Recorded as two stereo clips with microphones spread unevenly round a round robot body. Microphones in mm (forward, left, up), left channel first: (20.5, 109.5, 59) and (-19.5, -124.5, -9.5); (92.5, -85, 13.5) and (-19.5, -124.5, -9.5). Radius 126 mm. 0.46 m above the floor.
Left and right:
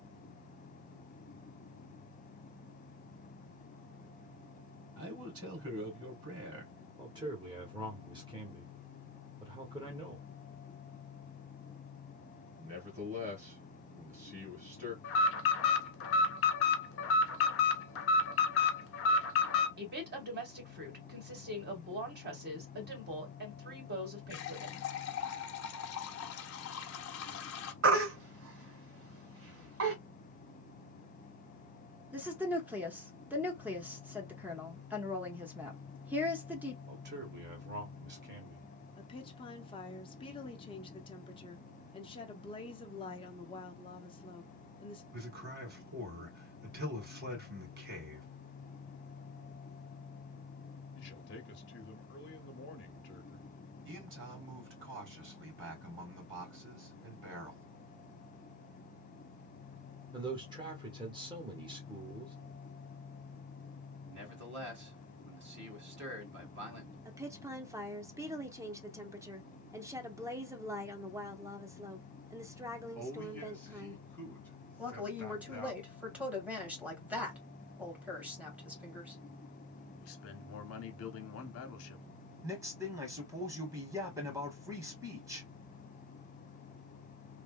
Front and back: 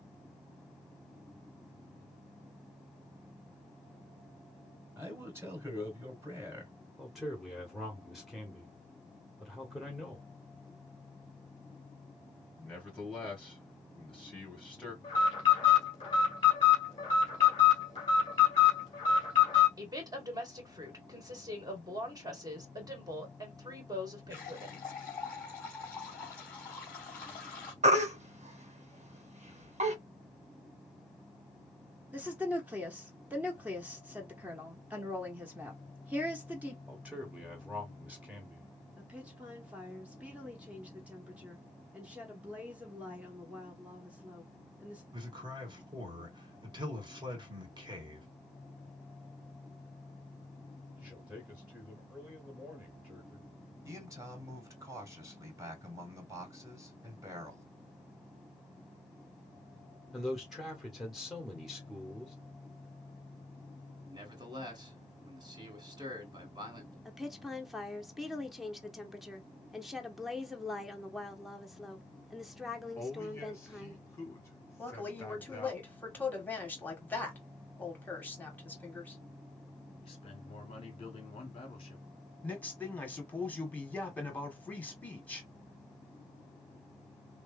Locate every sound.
5.0 s a man speaking: 95° right, 2 m
7.0 s a man speaking: 90° right, 1.2 m
12.6 s a man speaking: 70° right, 1.4 m
15.0 s an alarm: 65° left, 1.4 m
19.8 s a woman speaking: 115° right, 1.8 m
24.3 s a running tap: 110° left, 0.9 m
27.8 s a baby crying: 135° right, 1.2 m
32.1 s a woman speaking: 130° right, 1.0 m
36.9 s a man speaking: 90° right, 2.0 m
39.0 s a woman speaking: 160° left, 0.8 m
45.1 s a man speaking: 125° right, 1.8 m
51.0 s a man speaking: 130° left, 1.1 m
53.9 s a man speaking: 105° right, 2.5 m
60.1 s a man speaking: 90° right, 1.1 m
64.1 s a man speaking: 115° right, 2 m
67.0 s a woman speaking: 95° right, 0.7 m
73.0 s a man speaking: 35° right, 1.4 m
74.8 s a woman speaking: 65° right, 1.3 m
80.0 s a man speaking: 65° left, 0.9 m
82.4 s a man speaking: 65° right, 1.6 m